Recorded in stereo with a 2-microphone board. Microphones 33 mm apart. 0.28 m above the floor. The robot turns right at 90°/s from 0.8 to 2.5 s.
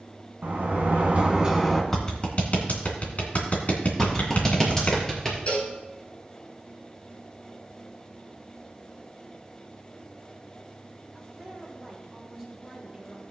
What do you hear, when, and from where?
0.4 s a sliding door: 85° right, 1.9 m; by 1.8 s 10° left, 1.9 m
1.9 s a clap: 10° left (ahead or behind), 2.5 m; by 5.0 s 55° left (ahead or behind), 2.5 m
4.0 s a clap: 20° left (ahead or behind), 4 m
5.5 s a cowbell: 50° left (ahead or behind), 3 m
11.1 s a woman speaking: centre (ahead or behind), 4.5 m